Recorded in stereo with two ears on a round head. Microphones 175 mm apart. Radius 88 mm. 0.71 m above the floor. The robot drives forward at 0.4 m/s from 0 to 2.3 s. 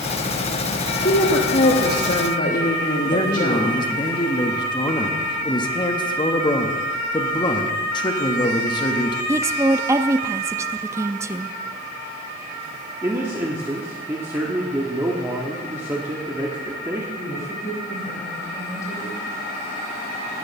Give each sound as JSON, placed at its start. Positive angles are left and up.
{"t": 1.0, "sound": "a woman speaking", "side_deg": 40, "distance_m": 1.5}
{"t": 3.0, "sound": "a man speaking", "side_deg": 25, "distance_m": 1.1}
{"t": 9.3, "sound": "a woman speaking", "side_deg": -15, "distance_m": 0.5}
{"t": 13.0, "sound": "a man speaking", "side_deg": -15, "distance_m": 1.2}
{"t": 17.2, "sound": "a woman speaking", "side_deg": 15, "distance_m": 6.0}